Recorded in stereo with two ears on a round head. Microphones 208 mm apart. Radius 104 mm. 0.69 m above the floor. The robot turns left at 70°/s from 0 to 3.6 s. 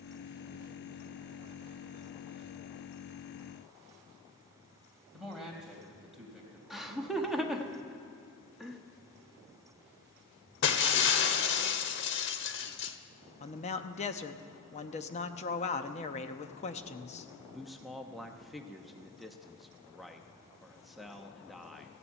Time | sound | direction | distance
5.1 | a man speaking | centre (ahead or behind) | 2.5 m
6.7 | laughter | centre (ahead or behind) | 1.2 m
10.6 | breaking glass | 50° left (ahead or behind) | 0.8 m
13.4 | a man speaking | 30° left (ahead or behind) | 0.7 m
17.5 | a man speaking | centre (ahead or behind) | 0.7 m